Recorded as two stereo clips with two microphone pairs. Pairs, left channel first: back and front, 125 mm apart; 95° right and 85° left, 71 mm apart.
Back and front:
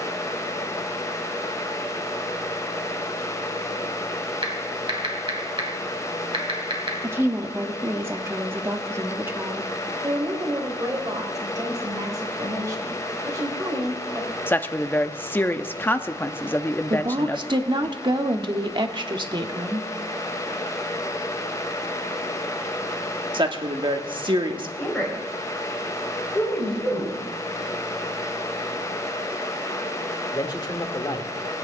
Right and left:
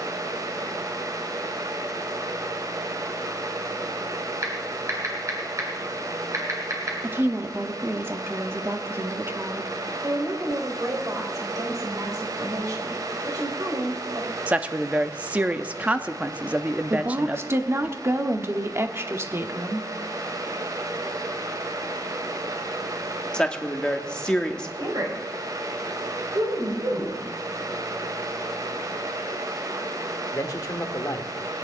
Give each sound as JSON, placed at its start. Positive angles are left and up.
{"t": 4.4, "sound": "typing on a keyboard", "azimuth_deg": 45, "distance_m": 3.5}
{"t": 7.0, "sound": "a woman speaking", "azimuth_deg": 60, "distance_m": 1.1}
{"t": 10.0, "sound": "a woman speaking", "azimuth_deg": 60, "distance_m": 3.0}
{"t": 14.5, "sound": "a woman speaking", "azimuth_deg": 125, "distance_m": 0.6}
{"t": 16.9, "sound": "a woman speaking", "azimuth_deg": 45, "distance_m": 0.9}
{"t": 23.3, "sound": "a woman speaking", "azimuth_deg": -20, "distance_m": 1.1}
{"t": 24.8, "sound": "a woman speaking", "azimuth_deg": 100, "distance_m": 3.5}
{"t": 30.3, "sound": "a man speaking", "azimuth_deg": -130, "distance_m": 1.3}